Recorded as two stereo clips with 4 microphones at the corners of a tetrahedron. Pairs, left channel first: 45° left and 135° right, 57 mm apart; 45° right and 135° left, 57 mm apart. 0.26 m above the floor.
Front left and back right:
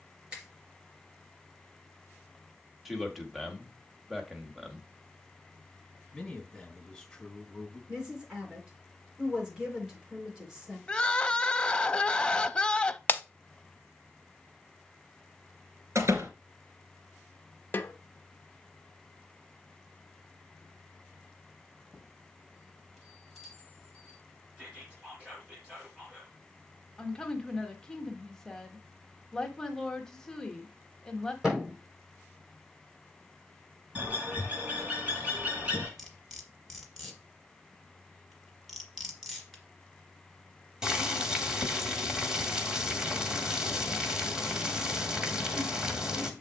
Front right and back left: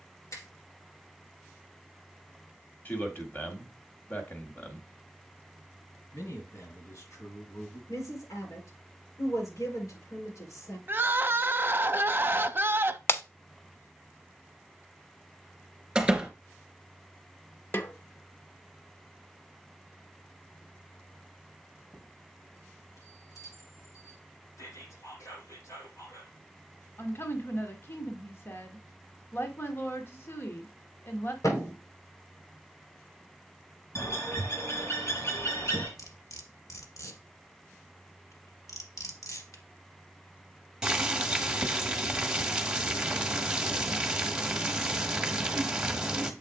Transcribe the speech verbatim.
She looked at them, beckoned them. Many of them, it is true, were... Missus Abbott, who was given to primitive sex... On coming to another kingdom, he said, like my lord Sui, and left him.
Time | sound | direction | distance
0.3 | a finger snap | 60° right | 3 m
2.9 | a man speaking | 50° right | 1.6 m
6.1 | a man speaking | 35° right | 3 m
7.9 | a woman speaking | 55° right | 4 m
10.9 | crying | 110° left | 0.5 m
13.1 | breaking glass | 5° right | 0.6 m
15.9 | a door slam | 150° right | 2.5 m
17.7 | a snare drum | straight ahead | 0.8 m
21.9 | a chime | 50° right | 6.5 m
24.6 | whispering | 60° right | 6 m
27.0 | a woman speaking | 30° right | 1.2 m
31.4 | a thud | 55° right | 4 m
34.0 | a bird | 70° right | 3.5 m
36.0 | cutlery clinking | 45° right | 2 m
40.8 | boiling | 170° right | 1.6 m